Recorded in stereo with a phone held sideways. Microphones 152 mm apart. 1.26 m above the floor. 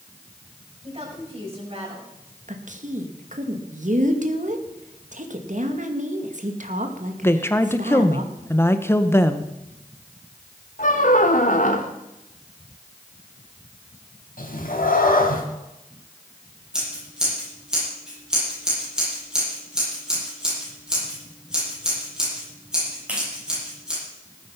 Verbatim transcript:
He felt confused and rattled. But Keith, couldn't you do it? Take it down, I mean, as he talked like a... They tried to kill me, and I killed them.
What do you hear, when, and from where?
0.8 s a woman speaking: 35° right (ahead or behind), 6 m
2.5 s a woman speaking: 55° right (ahead or behind), 2 m
7.2 s a woman speaking: 15° left (ahead or behind), 0.8 m
10.8 s a squeak: 60° left (ahead or behind), 1.5 m
14.4 s a cat meowing: 65° left (ahead or behind), 2.5 m
16.7 s scissors: 5° right (ahead or behind), 9.5 m
23.1 s a clap: 10° right (ahead or behind), 7 m